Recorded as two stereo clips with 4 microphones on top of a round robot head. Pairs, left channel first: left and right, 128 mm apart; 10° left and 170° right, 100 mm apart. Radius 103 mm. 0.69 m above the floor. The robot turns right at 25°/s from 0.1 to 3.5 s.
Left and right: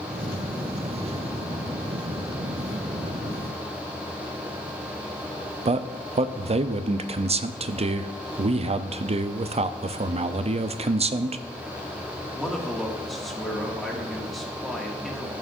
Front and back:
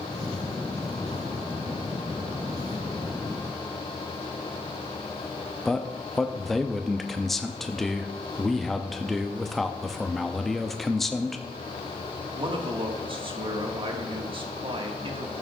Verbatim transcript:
But what they wouldn't consent to do, we had to do without the formality of consent. One of the locusts whereof I renew the supply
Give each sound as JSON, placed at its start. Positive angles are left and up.
{"t": 5.7, "sound": "a man speaking", "azimuth_deg": -75, "distance_m": 0.7}
{"t": 12.3, "sound": "a man speaking", "azimuth_deg": 180, "distance_m": 2.0}